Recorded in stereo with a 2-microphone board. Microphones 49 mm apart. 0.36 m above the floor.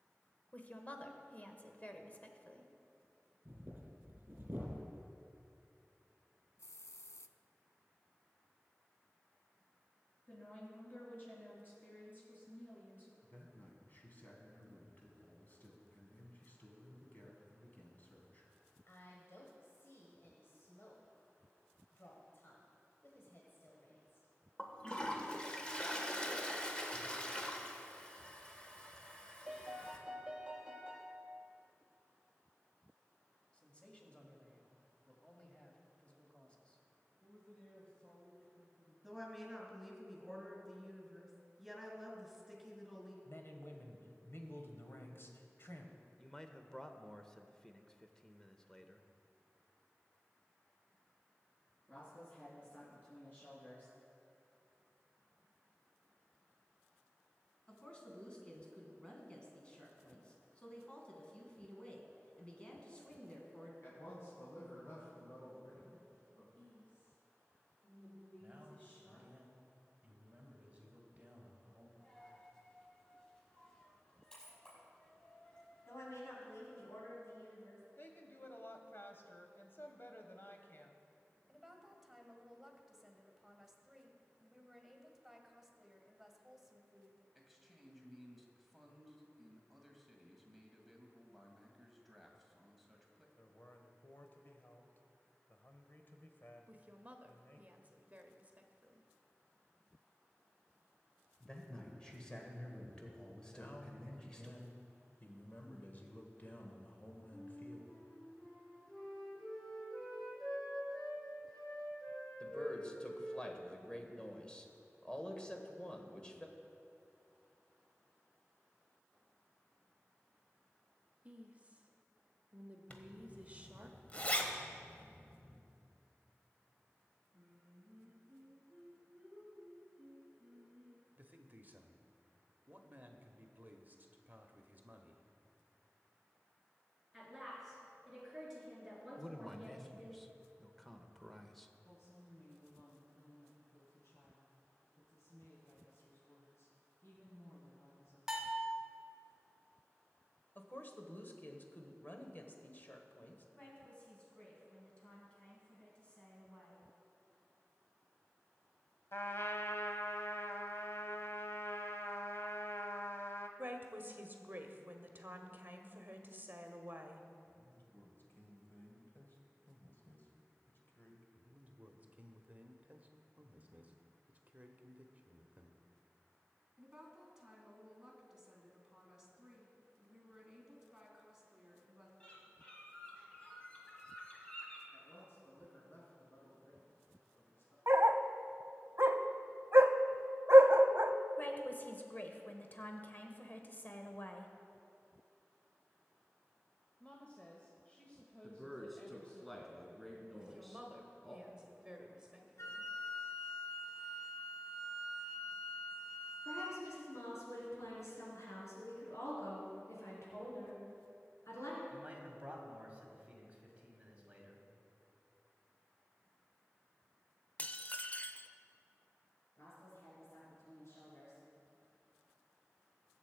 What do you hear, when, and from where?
0.5 s a woman speaking: 30° left (ahead or behind), 1.2 m
3.5 s breathing: 40° right (ahead or behind), 3 m
6.6 s a hiss: 80° left, 0.5 m
10.3 s a woman speaking: 40° left (ahead or behind), 5 m
13.2 s a man speaking: 35° left (ahead or behind), 2.5 m
18.9 s a woman speaking: 50° left (ahead or behind), 1.6 m
24.6 s a toilet flushing: 20° left (ahead or behind), 1.4 m
29.5 s a piano: 20° right (ahead or behind), 1.8 m
33.5 s a man speaking: 20° left (ahead or behind), 2 m
37.2 s a man speaking: 20° left (ahead or behind), 2.0 m
39.0 s a woman speaking: centre (ahead or behind), 3 m
43.2 s a man speaking: 50° left (ahead or behind), 1.6 m
46.2 s a man speaking: 15° left (ahead or behind), 0.8 m
51.9 s a woman speaking: 40° left (ahead or behind), 3.5 m
57.7 s a woman speaking: 20° left (ahead or behind), 3 m
63.8 s a man speaking: 65° left (ahead or behind), 3.5 m
66.6 s a woman speaking: 35° left (ahead or behind), 5 m
68.4 s a man speaking: 30° right (ahead or behind), 2.5 m
72.0 s a dropped coin: 20° left (ahead or behind), 5.5 m
75.9 s a woman speaking: 65° left (ahead or behind), 3.5 m
78.0 s a woman speaking: 45° left (ahead or behind), 1.6 m
81.5 s a woman speaking: centre (ahead or behind), 1.9 m
87.3 s a man speaking: 5° right (ahead or behind), 1.9 m
93.4 s a man speaking: 45° left (ahead or behind), 1.2 m
96.7 s a woman speaking: 35° right (ahead or behind), 1.1 m
101.4 s a man speaking: 15° left (ahead or behind), 1.6 m
103.5 s a man speaking: 35° left (ahead or behind), 1.5 m
107.3 s a flute: 10° left (ahead or behind), 4.5 m
112.4 s a man speaking: 20° left (ahead or behind), 1.5 m
121.2 s a woman speaking: 30° right (ahead or behind), 1.0 m
122.9 s a zipper: 30° left (ahead or behind), 1.2 m
127.3 s singing: 5° right (ahead or behind), 3 m
131.2 s a man speaking: 35° right (ahead or behind), 1.1 m
137.1 s a woman speaking: 5° right (ahead or behind), 5.5 m
139.2 s a man speaking: centre (ahead or behind), 0.9 m
141.8 s a woman speaking: 70° left (ahead or behind), 4 m
148.3 s a bell: 15° right (ahead or behind), 1.3 m
150.6 s a woman speaking: 40° left (ahead or behind), 1.3 m
153.6 s a woman speaking: 25° left (ahead or behind), 3.5 m
159.1 s a trumpet: 60° left (ahead or behind), 0.9 m
163.6 s a woman speaking: 45° right (ahead or behind), 1.2 m
167.4 s a man speaking: 45° left (ahead or behind), 1.8 m
171.3 s a man speaking: 35° right (ahead or behind), 1.1 m
176.8 s a woman speaking: 10° right (ahead or behind), 3 m
182.2 s a bird: 20° left (ahead or behind), 2.5 m
184.9 s a man speaking: 50° left (ahead or behind), 4.5 m
187.9 s a dog barking: 55° right (ahead or behind), 0.7 m
191.4 s a woman speaking: 35° left (ahead or behind), 1.2 m
197.0 s a woman speaking: 30° left (ahead or behind), 1.3 m
198.4 s a man speaking: 5° left (ahead or behind), 3 m
200.3 s a woman speaking: 15° right (ahead or behind), 1.3 m
202.6 s a flute: 80° left, 2.5 m
206.4 s a woman speaking: 75° left (ahead or behind), 4 m
211.9 s a man speaking: 30° right (ahead or behind), 2 m
217.6 s dishes clattering: 30° left (ahead or behind), 0.5 m
219.6 s a woman speaking: 65° left (ahead or behind), 5 m